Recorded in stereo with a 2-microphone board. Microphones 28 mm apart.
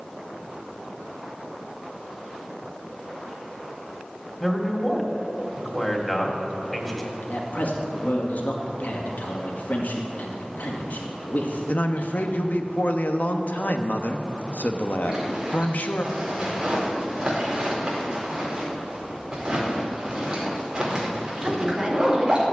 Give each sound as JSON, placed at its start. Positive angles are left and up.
{"t": 4.4, "sound": "a man speaking", "side_deg": 15, "distance_m": 2.5}
{"t": 7.2, "sound": "a man speaking", "side_deg": 70, "distance_m": 2.0}
{"t": 11.7, "sound": "a man speaking", "side_deg": 70, "distance_m": 1.3}
{"t": 15.0, "sound": "a zipper", "side_deg": -30, "distance_m": 4.5}
{"t": 21.4, "sound": "a woman speaking", "side_deg": -30, "distance_m": 3.5}